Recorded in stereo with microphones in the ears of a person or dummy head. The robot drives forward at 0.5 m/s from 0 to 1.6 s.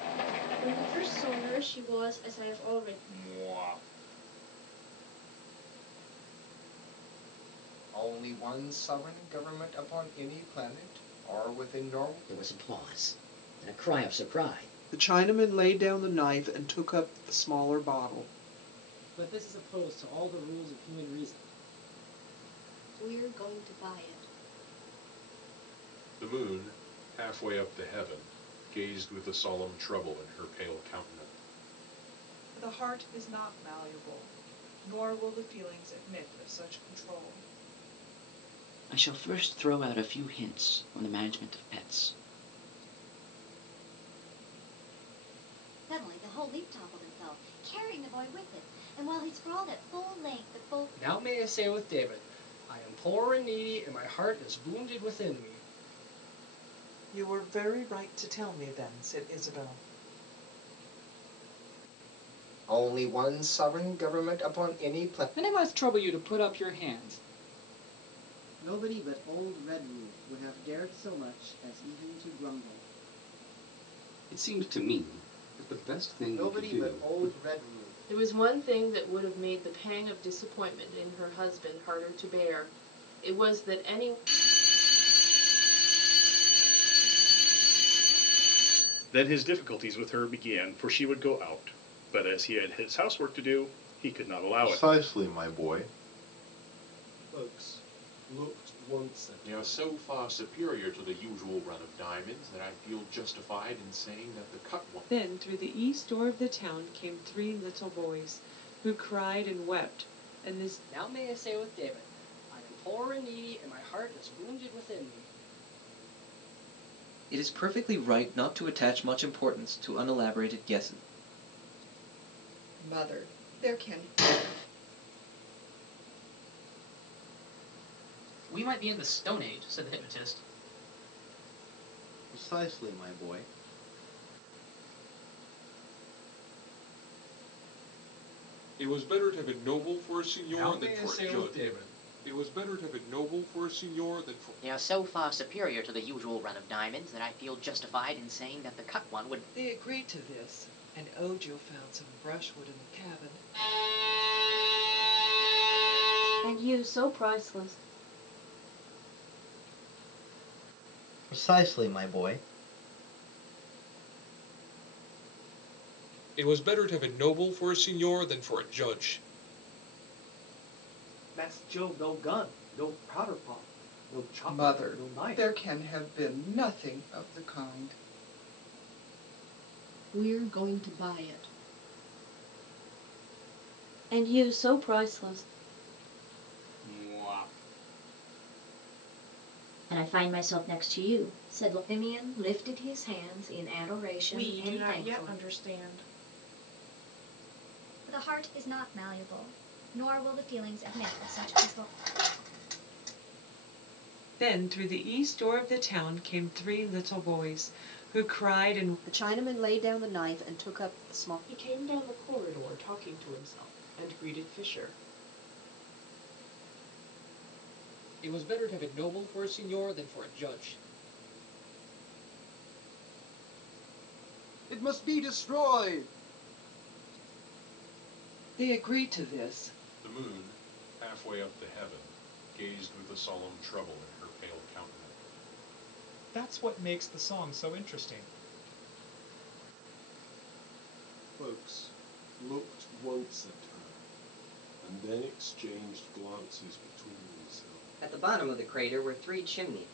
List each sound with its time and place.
0.6 s a woman speaking: 40° right (ahead or behind), 1.2 m; by 3.0 s 30° right (ahead or behind), 1.6 m
3.1 s a man speaking: 40° right (ahead or behind), 0.9 m
7.9 s a man speaking: 30° left (ahead or behind), 1.3 m
12.3 s a man speaking: 40° left (ahead or behind), 0.6 m
14.9 s a woman speaking: 45° left (ahead or behind), 0.6 m
19.2 s a man speaking: 20° right (ahead or behind), 0.6 m
23.0 s a woman speaking: 35° left (ahead or behind), 0.9 m
26.2 s a man speaking: 10° right (ahead or behind), 1.2 m
32.5 s a woman speaking: 35° right (ahead or behind), 1.6 m
38.9 s a man speaking: 40° left (ahead or behind), 0.6 m
45.9 s a woman speaking: 10° right (ahead or behind), 1.1 m
51.0 s a man speaking: 40° left (ahead or behind), 0.9 m
57.1 s a woman speaking: 40° right (ahead or behind), 1.2 m
62.7 s a man speaking: 15° right (ahead or behind), 1.4 m
65.4 s a man speaking: 30° left (ahead or behind), 0.5 m
68.6 s a man speaking: 75° right (ahead or behind), 0.9 m
74.3 s a man speaking: centre (ahead or behind), 1.0 m
76.3 s a man speaking: 55° right (ahead or behind), 1.3 m
78.1 s a woman speaking: 60° right (ahead or behind), 1.1 m
84.3 s a bell: 5° right (ahead or behind), 0.8 m
89.1 s a man speaking: 50° left (ahead or behind), 0.6 m
94.6 s a man speaking: 10° right (ahead or behind), 1.1 m
97.3 s a man speaking: 25° right (ahead or behind), 1.5 m
99.4 s a man speaking: 15° right (ahead or behind), 1.3 m
105.1 s a woman speaking: 20° left (ahead or behind), 0.5 m
110.9 s a man speaking: centre (ahead or behind), 0.9 m
117.3 s a man speaking: 70° right (ahead or behind), 0.9 m
122.8 s a woman speaking: 45° right (ahead or behind), 0.7 m
124.2 s a gunshot: 45° left (ahead or behind), 0.8 m
128.5 s a man speaking: 15° right (ahead or behind), 1.5 m
132.3 s a man speaking: 5° left (ahead or behind), 0.6 m
138.8 s a man speaking: 30° left (ahead or behind), 1.0 m
140.5 s a man speaking: 20° right (ahead or behind), 1.7 m
142.2 s a man speaking: 20° right (ahead or behind), 0.6 m
144.6 s a man speaking: 5° left (ahead or behind), 0.7 m
149.6 s a woman speaking: 35° left (ahead or behind), 0.8 m
153.5 s a violin: 25° right (ahead or behind), 1.9 m
156.4 s a woman speaking: 5° right (ahead or behind), 1.1 m
161.3 s a man speaking: 45° left (ahead or behind), 0.7 m
166.4 s a man speaking: 40° left (ahead or behind), 0.5 m
171.3 s a man speaking: 30° left (ahead or behind), 0.7 m
174.5 s a woman speaking: 30° left (ahead or behind), 1.3 m
180.1 s a woman speaking: 75° right (ahead or behind), 0.9 m
184.1 s a woman speaking: 30° right (ahead or behind), 0.6 m
186.8 s a man speaking: 30° right (ahead or behind), 1.8 m
189.9 s a woman speaking: 60° right (ahead or behind), 1.2 m
191.9 s a woman speaking: 15° right (ahead or behind), 1.4 m
194.3 s a woman speaking: 60° right (ahead or behind), 1.3 m
198.1 s a woman speaking: 65° right (ahead or behind), 0.6 m
200.8 s a dropped coin: 25° right (ahead or behind), 1.9 m
204.4 s a woman speaking: 45° left (ahead or behind), 0.8 m
209.1 s a woman speaking: 15° right (ahead or behind), 0.6 m
211.5 s a woman speaking: 30° right (ahead or behind), 1.8 m
218.2 s a man speaking: 40° left (ahead or behind), 0.8 m
224.7 s a man speaking: 25° left (ahead or behind), 0.5 m
228.6 s a woman speaking: 30° left (ahead or behind), 1.0 m
230.0 s a man speaking: 30° left (ahead or behind), 1.3 m
236.3 s a man speaking: 50° left (ahead or behind), 0.6 m
241.4 s a man speaking: 15° right (ahead or behind), 0.7 m
248.0 s a man speaking: 35° right (ahead or behind), 1.1 m